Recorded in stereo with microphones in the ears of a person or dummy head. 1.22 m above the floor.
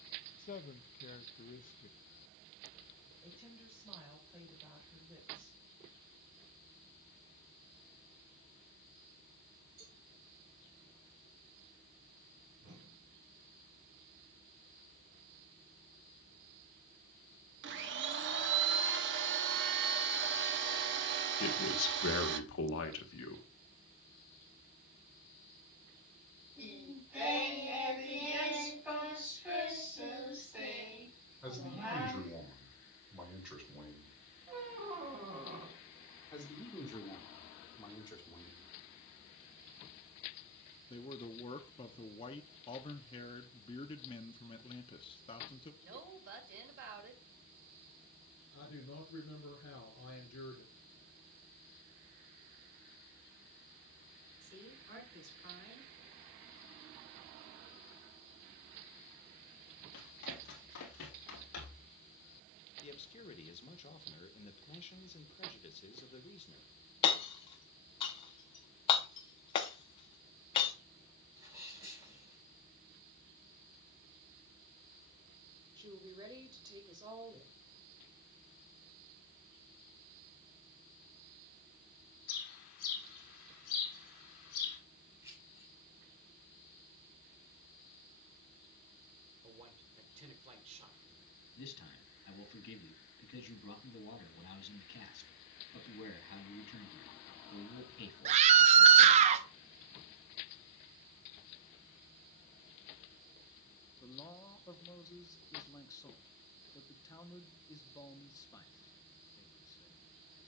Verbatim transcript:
Seventh characteristic. A tender smile played about her lips. It was very polite of you. As the evening drew on, my interest waned. As the evening drew on, my interest waned. They were the work of the white, auburn-haired, bearded men from Atlantis, thousands of... No buts in about it. I do not remember how I endured it. See, Arthas Prime. The obscurity is much oftener in the passions and prejudices of the reasoner. She will be ready to take us all in. I want that ten flight shot. This time, I will forgive you, because you brought me the water when I was in the cask. But beware how you return here, for you will pay for it. The law of Moses is like salt, but the Talmud is balmy spice, they would say.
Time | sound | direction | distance
0.4 | a man speaking | 40° left (ahead or behind) | 0.6 m
3.2 | a woman speaking | 10° right (ahead or behind) | 3 m
9.8 | a cowbell | 50° right (ahead or behind) | 6 m
12.6 | a whoosh | 55° right (ahead or behind) | 4.5 m
17.6 | a blender | 55° right (ahead or behind) | 0.8 m
21.4 | a man speaking | 65° left (ahead or behind) | 1.2 m
26.6 | singing | 10° right (ahead or behind) | 4 m
31.4 | a man speaking | 5° right (ahead or behind) | 6 m
34.5 | a squeak | 40° right (ahead or behind) | 1.5 m
36.3 | a man speaking | 20° left (ahead or behind) | 1.8 m
40.9 | a man speaking | 25° left (ahead or behind) | 0.6 m
45.8 | a woman speaking | 65° right (ahead or behind) | 2.5 m
48.5 | a man speaking | 90° left | 3 m
54.4 | a woman speaking | 55° right (ahead or behind) | 6.5 m
59.9 | running footsteps | 50° left (ahead or behind) | 2 m
62.8 | a man speaking | 30° left (ahead or behind) | 0.9 m
67.0 | hammering | 25° left (ahead or behind) | 0.6 m
71.4 | a sneeze | 15° right (ahead or behind) | 5.5 m
75.8 | a woman speaking | 20° right (ahead or behind) | 2.0 m
82.3 | a bird | 75° left (ahead or behind) | 3.5 m
85.2 | keys jangling | 15° right (ahead or behind) | 5 m
89.4 | a man speaking | 40° right (ahead or behind) | 1.8 m
91.6 | a man speaking | 60° left (ahead or behind) | 1.4 m
98.2 | a scream | 40° right (ahead or behind) | 0.7 m
104.0 | a man speaking | 15° left (ahead or behind) | 0.8 m